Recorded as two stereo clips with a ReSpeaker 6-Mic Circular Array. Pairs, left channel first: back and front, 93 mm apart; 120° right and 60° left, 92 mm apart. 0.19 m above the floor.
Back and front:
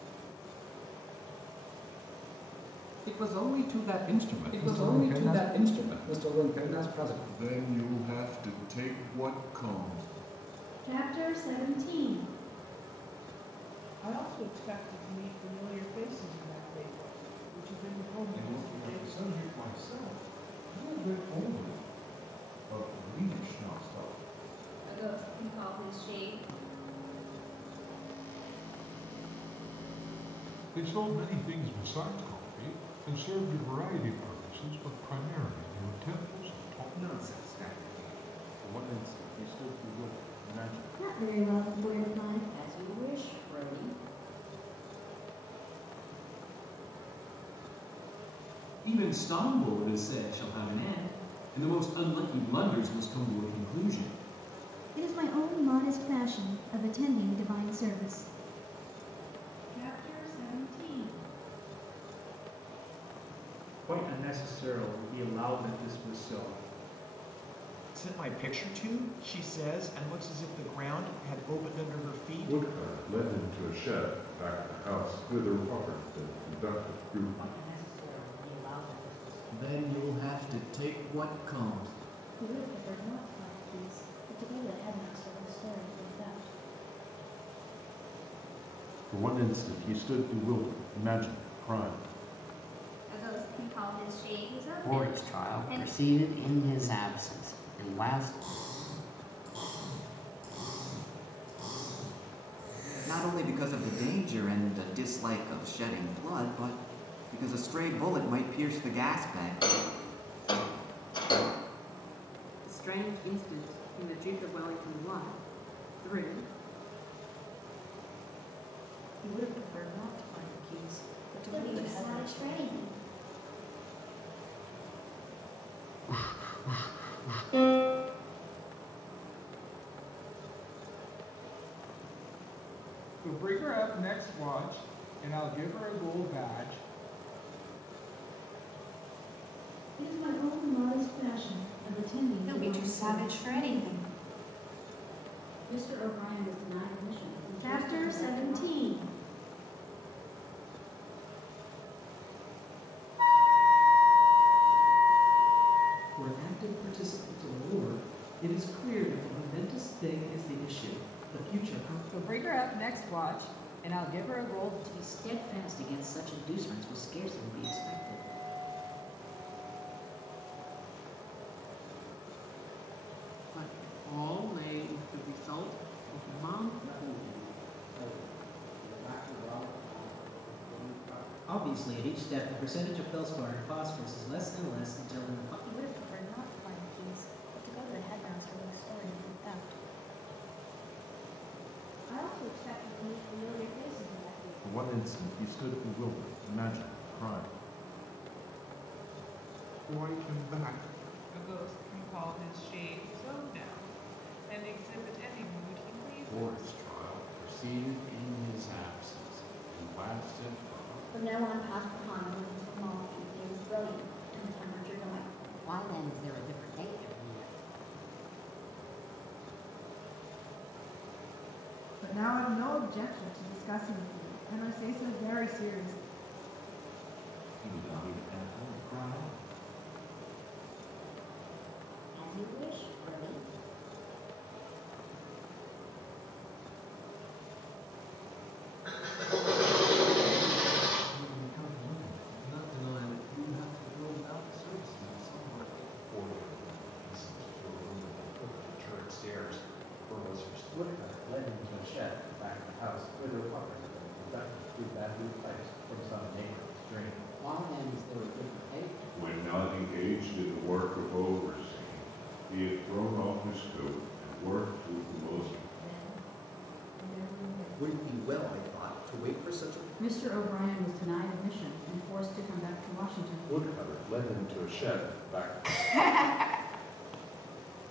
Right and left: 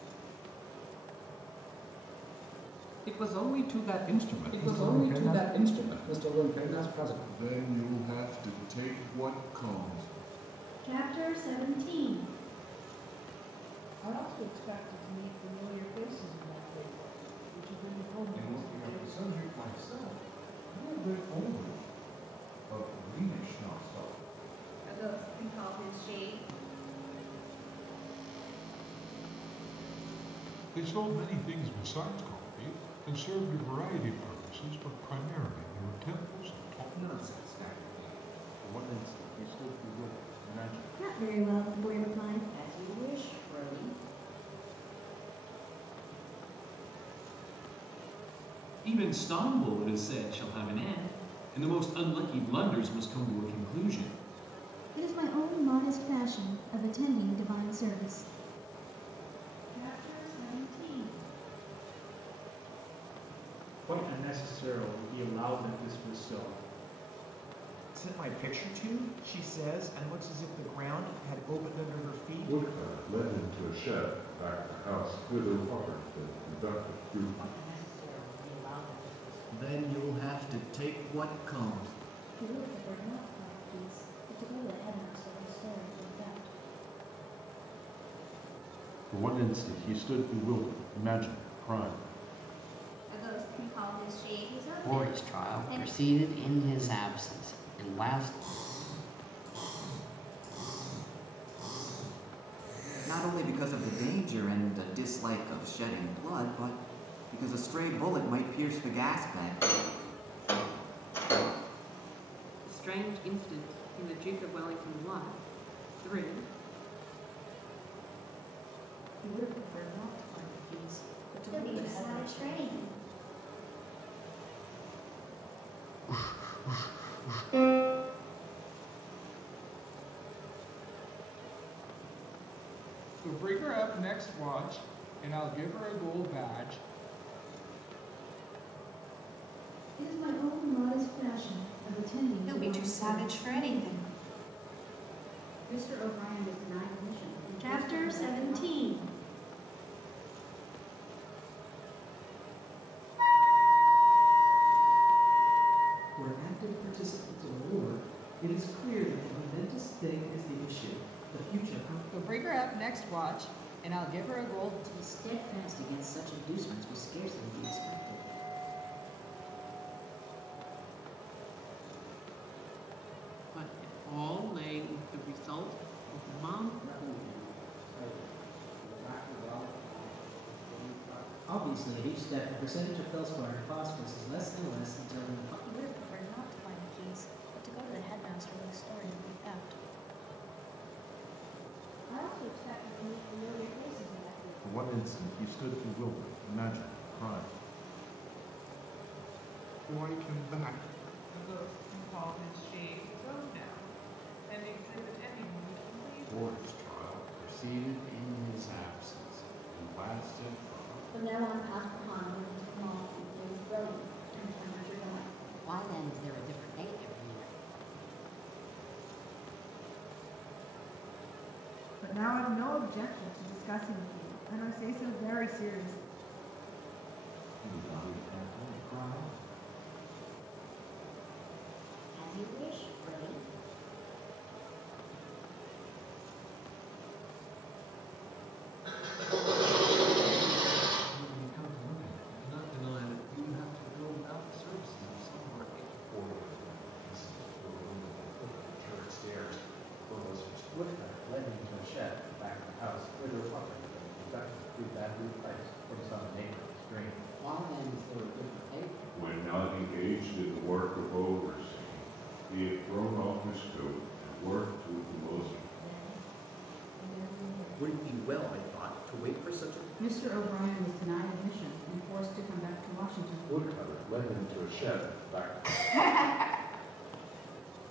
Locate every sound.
3.1 s a man speaking: 35° right, 1.9 m; by 5.5 s 100° right, 1.3 m
4.5 s a man speaking: 35° left, 2.5 m
7.3 s a man speaking: 40° left, 1.8 m
10.8 s a woman speaking: 45° left, 4.5 m
14.0 s a woman speaking: 75° left, 3.5 m
18.3 s a man speaking: 5° right, 4.5 m
24.9 s a woman speaking: 5° right, 2.5 m
26.5 s a microwave: 135° left, 1.2 m
30.8 s a man speaking: 35° right, 1.2 m
37.0 s a man speaking: 55° left, 3 m
38.6 s a man speaking: 20° left, 1.2 m
41.0 s a woman speaking: 150° left, 1.6 m
42.5 s a woman speaking: 30° left, 4.5 m
48.8 s a man speaking: 145° left, 2 m
55.0 s a woman speaking: 40° left, 1.2 m
59.7 s a woman speaking: 100° left, 4 m
63.9 s a man speaking: 40° left, 2.5 m
68.0 s a man speaking: 100° left, 1.4 m
72.5 s a man speaking: 60° left, 2.5 m
77.4 s a man speaking: 10° left, 5 m
79.5 s a man speaking: 25° right, 2.5 m
82.4 s a woman speaking: 75° left, 3.5 m
89.1 s a man speaking: 5° left, 1.2 m
93.1 s a woman speaking: 45° left, 2 m
94.8 s a man speaking: straight behind, 1.1 m
98.4 s cutlery clinking: 20° left, 4 m
103.0 s a man speaking: 25° left, 1.4 m
109.6 s a rattle: straight behind, 1.3 m
112.7 s a woman speaking: 135° left, 1.7 m
119.2 s a woman speaking: 50° left, 1.7 m
121.5 s a woman speaking: straight ahead, 5 m
126.1 s breathing: 135° right, 0.7 m
127.5 s a piano: 15° left, 3.5 m
133.2 s a woman speaking: 165° left, 1.1 m
140.0 s a woman speaking: 5° left, 5.5 m
142.5 s a woman speaking: 15° right, 1.5 m
145.7 s a woman speaking: 5° left, 3.5 m
147.6 s a woman speaking: 150° left, 1.9 m
153.2 s a flute: 15° left, 5 m
156.2 s a man speaking: 75° left, 1.8 m
162.1 s a woman speaking: 140° left, 1.1 m
164.8 s a man speaking: 105° left, 2.5 m
167.6 s a clink: 5° right, 5 m
173.5 s a woman speaking: 150° left, 1.4 m
176.8 s a man speaking: 30° left, 2.5 m
181.5 s a man speaking: 95° left, 2.5 m
185.7 s a woman speaking: 160° left, 1.1 m
192.1 s a woman speaking: 80° left, 2.5 m
194.6 s a man speaking: 155° right, 1.2 m
199.9 s a man speaking: 15° right, 1.3 m
201.3 s a woman speaking: 100° right, 1.3 m
206.3 s a man speaking: 30° left, 1.9 m
211.1 s a woman speaking: 95° left, 4 m
215.7 s a woman speaking: 170° right, 1.1 m
222.0 s a woman speaking: 160° right, 1.4 m
227.6 s a man speaking: 70° left, 3 m
232.1 s a woman speaking: 15° right, 4.5 m
238.8 s a drill: 70° left, 3 m
241.1 s a man speaking: 165° left, 2 m
245.9 s a man speaking: 90° left, 4 m
250.7 s a man speaking: 25° left, 5.5 m
257.4 s a woman speaking: 50° left, 4.5 m
259.1 s a man speaking: 20° left, 3.5 m
265.8 s a woman speaking: 90° left, 2.5 m
267.8 s a man speaking: 5° right, 1.9 m
270.0 s a woman speaking: 85° left, 1.8 m
273.5 s a man speaking: 90° left, 4 m
275.6 s laughter: 85° right, 1.3 m